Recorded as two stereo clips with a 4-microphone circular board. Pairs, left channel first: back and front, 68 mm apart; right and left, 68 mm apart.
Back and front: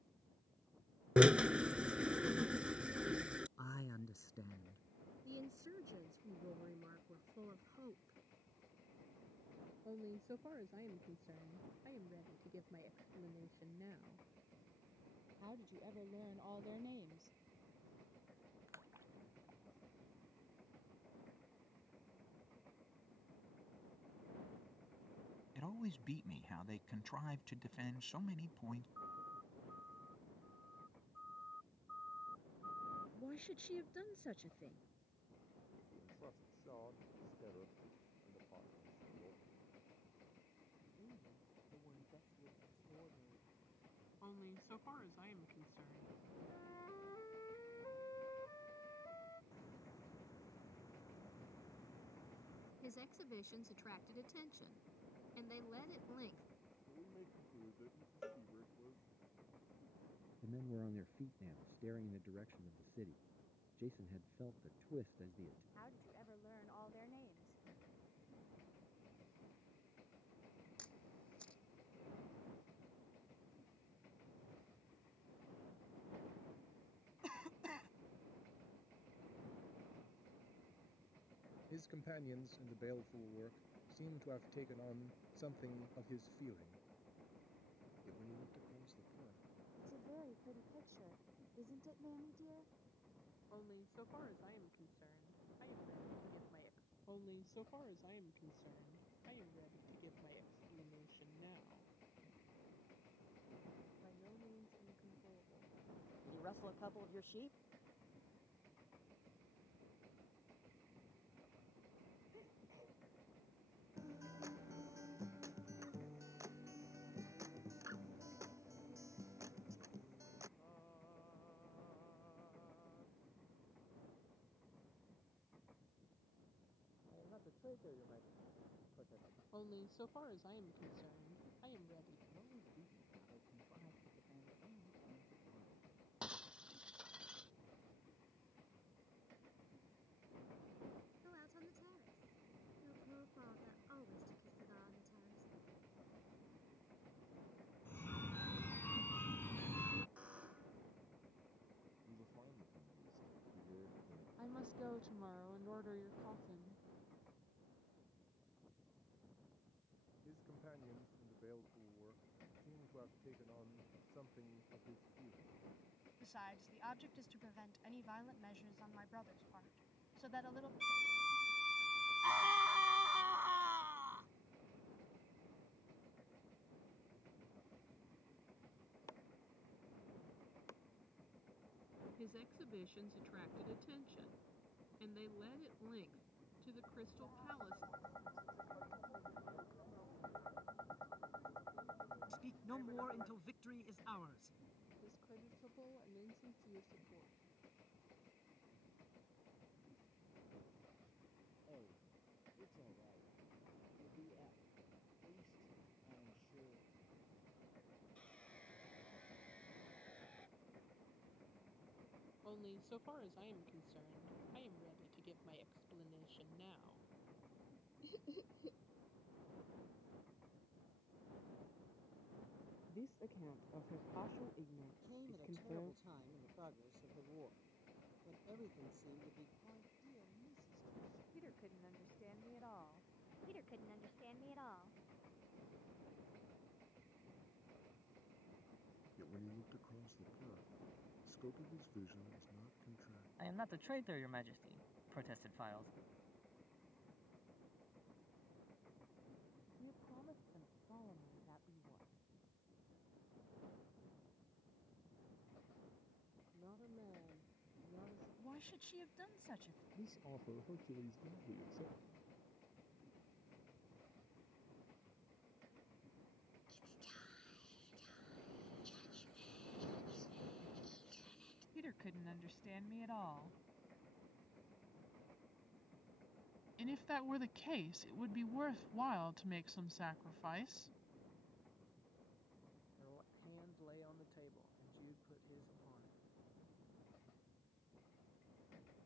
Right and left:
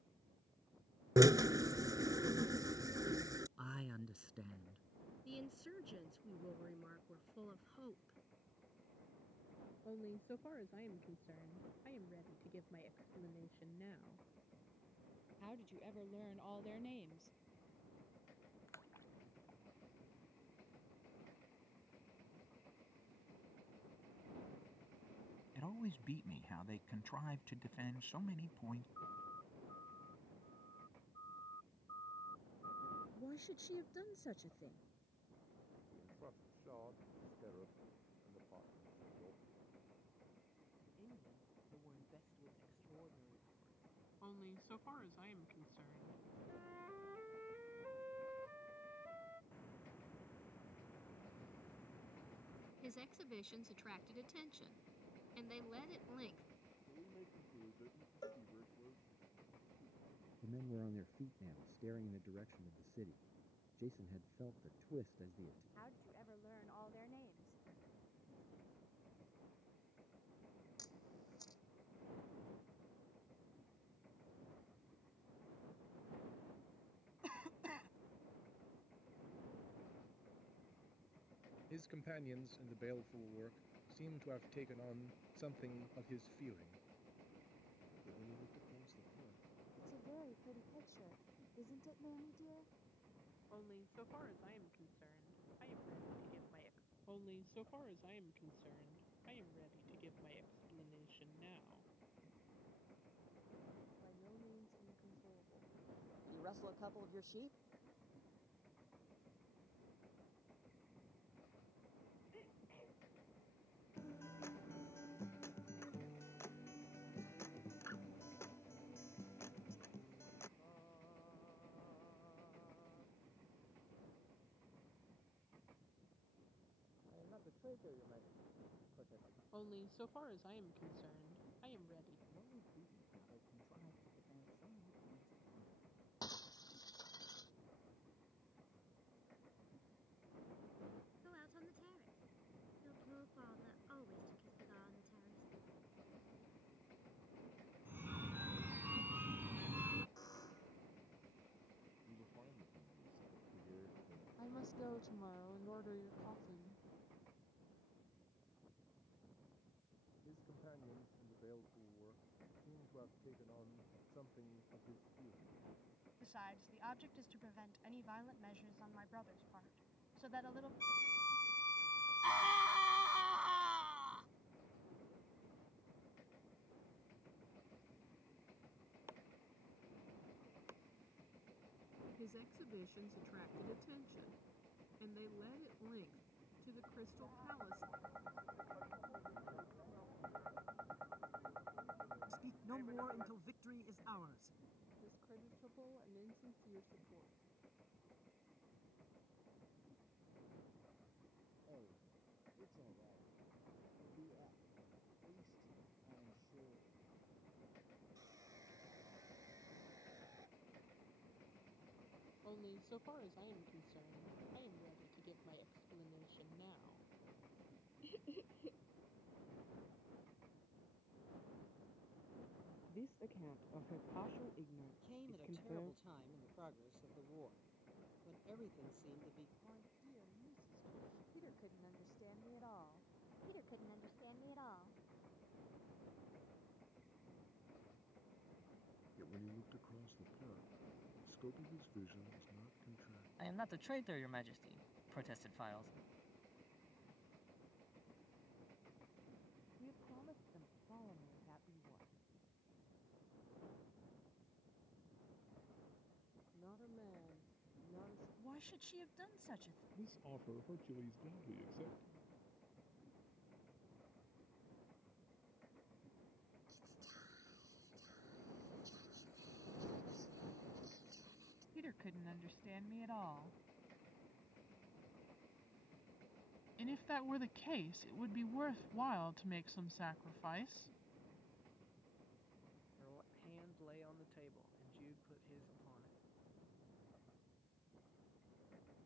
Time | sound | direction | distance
1.2 | a drill | 70° left | ?
3.6 | a man speaking | 165° left | ?
5.2 | a woman speaking | straight ahead | ?
9.8 | a woman speaking | 30° right | ?
15.4 | a woman speaking | 5° right | ?
18.7 | a splash | 45° right | ?
25.6 | a man speaking | 105° right | ?
29.0 | a siren | 55° right | ?
33.1 | a woman speaking | 110° right | ?
35.9 | a man speaking | 150° left | ?
40.8 | a woman speaking | 175° right | ?
44.2 | a woman speaking | 145° right | ?
46.5 | a flute | 155° left | ?
49.5 | a hiss | 150° right | ?
52.8 | a woman speaking | 165° left | ?
56.9 | a man speaking | 135° right | ?
58.2 | a cowbell | 85° right | ?
60.4 | a man speaking | 55° left | ?
65.8 | a woman speaking | 135° right | ?
70.8 | a camera shutter | 110° right | ?
77.2 | a cough | 50° left | ?
81.7 | a man speaking | 170° right | ?
88.0 | a man speaking | 75° right | ?
89.8 | a woman speaking | 45° right | ?
93.5 | a woman speaking | 155° right | ?
97.1 | a woman speaking | 160° right | ?
104.0 | a woman speaking | 120° right | ?
106.2 | a man speaking | 125° left | ?
112.3 | a sneeze | 30° right | ?
114.0 | a guitar | 40° right | ?
120.6 | singing | 125° right | ?
127.1 | a man speaking | 140° left | ?
129.5 | a woman speaking | 165° right | ?
132.3 | a man speaking | 65° right | ?
136.2 | breaking glass | 75° right | ?
141.2 | a woman speaking | 20° left | ?
147.8 | a phone ringing | 135° left | ?
150.2 | a buzzer | 70° right | ?
152.1 | a man speaking | 20° left | ?
154.4 | a woman speaking | 75° right | ?
160.2 | a man speaking | 90° right | ?
166.2 | a woman speaking | 95° left | ?
170.8 | a violin | 90° right | ?
172.2 | a scream | 25° left | ?
179.1 | chopping | 135° left | ?
182.2 | a woman speaking | 65° left | ?
186.8 | tapping | 150° left | ?
192.3 | a man speaking | 95° left | ?
195.0 | a woman speaking | 145° left | ?
201.7 | a man speaking | 100° left | ?
208.2 | sawing | 110° left | ?
212.4 | a woman speaking | 90° right | ?
218.0 | laughter | 150° right | ?
222.9 | a woman speaking | 145° right | ?
224.9 | a man speaking | 10° left | ?
229.6 | a woman speaking | 160° left | ?
231.3 | a woman speaking | 110° right | ?
233.5 | a woman speaking | 110° right | ?
239.2 | a man speaking | 140° right | ?
243.4 | a man speaking | straight ahead | ?
249.8 | a woman speaking | 150° right | ?
256.5 | a woman speaking | 10° right | ?
258.4 | a woman speaking | 145° right | ?
259.9 | a man speaking | 160° right | ?
266.7 | whispering | 100° left | ?
271.8 | a woman speaking | 100° left | ?
276.8 | a woman speaking | 65° right | ?
283.0 | a man speaking | 165° right | ?